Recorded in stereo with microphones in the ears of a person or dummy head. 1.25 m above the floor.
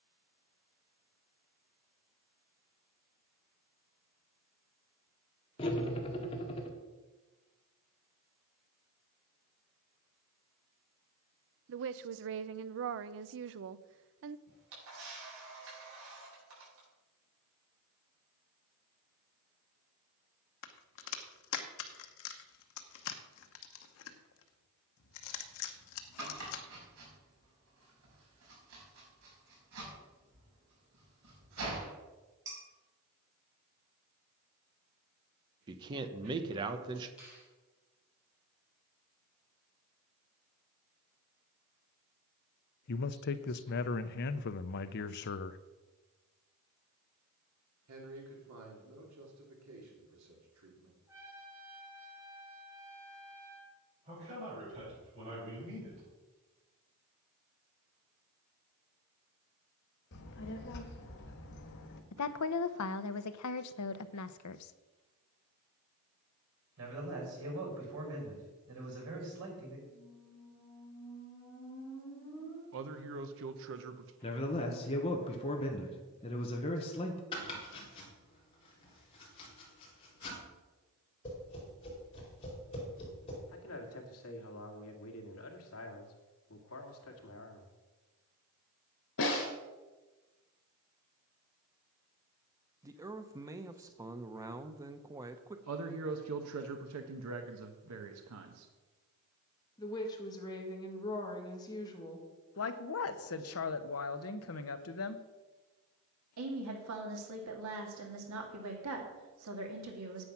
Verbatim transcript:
The witch was raving and roaring as usual, and if you can't make it out, then you must take this matter in hand for them, my dear sir. Henry could find no justification for such treatment. How can I repent when I really mean it? I don't know. At that point of the file, there was a carriage note of Masker's. Nevertheless, he awoke before midnight, and it was a very slight deviation. Other heroes killed treasure. Nevertheless, he awoke before midnight, and it was a very slight. I cannot attempt to say how long we had waited in utter silence when Quarles touched my arm. The earth may have spun round and quiet quick. Other heroes killed treasure protecting dragons of various kinds. The witch was raving and roaring as usual. Like what? Said Charlotte Wilding, coming up to them. Amy had fallen asleep at last and must not be waked up, so their interview was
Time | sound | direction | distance
5.6 | cutlery clinking | 30° left (ahead or behind) | 1.6 m
11.7 | a woman speaking | 65° right (ahead or behind) | 0.6 m
14.5 | a camera shutter | 70° right (ahead or behind) | 7 m
20.6 | a crack | 70° left (ahead or behind) | 0.9 m
26.2 | chopping | 85° right | 5.5 m
32.5 | dishes clattering | 20° right (ahead or behind) | 4.5 m
35.7 | a man speaking | 25° right (ahead or behind) | 1.0 m
37.2 | a finger snap | 10° right (ahead or behind) | 6.5 m
42.9 | a man speaking | 55° left (ahead or behind) | 0.6 m
47.9 | a man speaking | 85° right | 3 m
51.1 | a trumpet | 15° right (ahead or behind) | 5 m
54.1 | a man speaking | 35° right (ahead or behind) | 6.5 m
60.1 | a child speaking | 65° left (ahead or behind) | 1.3 m
62.1 | a woman speaking | 85° left | 0.7 m
66.8 | a man speaking | 85° right | 6.5 m
69.9 | a squeak | 15° left (ahead or behind) | 4 m
72.7 | a man speaking | 65° right (ahead or behind) | 1.2 m
74.2 | a man speaking | 30° left (ahead or behind) | 1.3 m
77.3 | chopping | 30° left (ahead or behind) | 3.5 m
81.2 | tapping | 25° left (ahead or behind) | 4.5 m
83.5 | a man speaking | 75° left (ahead or behind) | 2 m
89.2 | a snare drum | 65° left (ahead or behind) | 3 m
92.8 | a man speaking | 15° right (ahead or behind) | 0.8 m
95.7 | a man speaking | 80° right | 1.0 m
99.8 | a woman speaking | 20° left (ahead or behind) | 1.9 m
102.6 | a woman speaking | 70° left (ahead or behind) | 0.9 m
106.4 | a woman speaking | 85° right | 2.5 m